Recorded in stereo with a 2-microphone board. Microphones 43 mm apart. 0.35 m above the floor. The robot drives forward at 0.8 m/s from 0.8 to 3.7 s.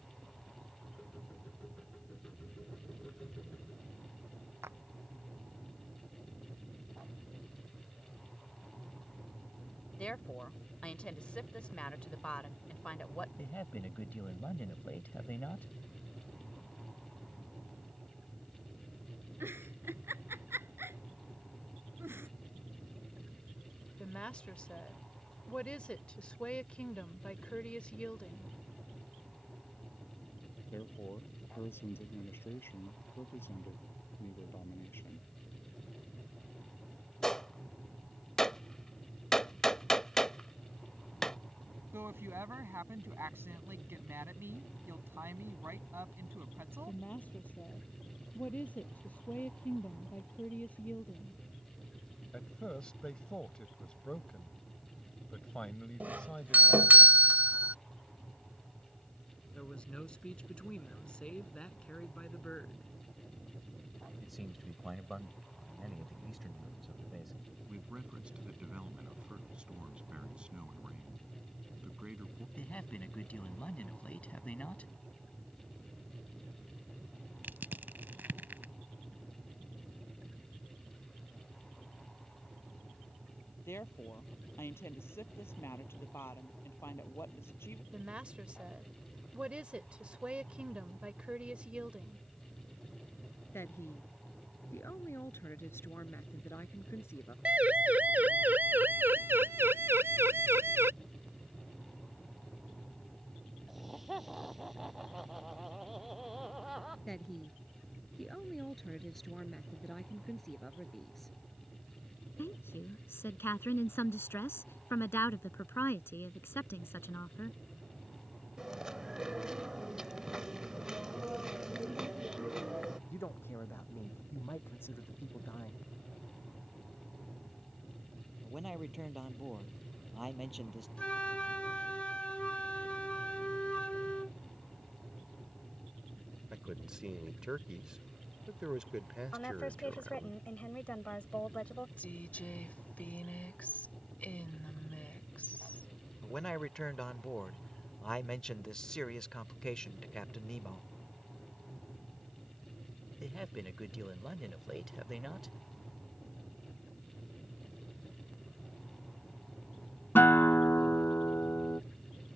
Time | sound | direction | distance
4.6 | a clap | 75° right (ahead or behind) | ?
10.0 | a woman speaking | 30° left (ahead or behind) | ?
13.4 | a man speaking | 45° left (ahead or behind) | ?
19.4 | a giggle | 65° right (ahead or behind) | ?
24.0 | a woman speaking | 25° left (ahead or behind) | ?
30.7 | a man speaking | 65° left (ahead or behind) | ?
37.2 | a gunshot | 10° left (ahead or behind) | ?
41.9 | a woman speaking | 65° right (ahead or behind) | ?
46.9 | a woman speaking | 35° left (ahead or behind) | ?
52.3 | a man speaking | 20° left (ahead or behind) | ?
56.0 | a doorbell | 40° right (ahead or behind) | ?
59.5 | a man speaking | 25° left (ahead or behind) | ?
64.2 | a man speaking | centre (ahead or behind) | ?
67.7 | a man speaking | 25° right (ahead or behind) | ?
72.6 | a man speaking | 35° left (ahead or behind) | ?
77.4 | crushing | 50° right (ahead or behind) | ?
83.7 | a woman speaking | 70° left (ahead or behind) | ?
87.9 | a woman speaking | 25° right (ahead or behind) | ?
93.5 | a woman speaking | 75° left (ahead or behind) | ?
97.5 | a siren | 30° right (ahead or behind) | ?
103.7 | laughter | 10° right (ahead or behind) | ?
107.1 | a woman speaking | 5° left (ahead or behind) | ?
112.4 | a woman speaking | 65° left (ahead or behind) | ?
118.6 | chewing | 15° right (ahead or behind) | ?
123.1 | a man speaking | 60° left (ahead or behind) | ?
128.4 | a man speaking | 5° right (ahead or behind) | ?
131.0 | a flute | 30° left (ahead or behind) | ?
136.5 | a man speaking | 15° right (ahead or behind) | ?
139.3 | a woman speaking | 30° left (ahead or behind) | ?
142.0 | a woman speaking | 40° left (ahead or behind) | ?
146.2 | a man speaking | 20° left (ahead or behind) | ?
153.2 | a man speaking | 5° right (ahead or behind) | ?
160.2 | a guitar | 55° left (ahead or behind) | ?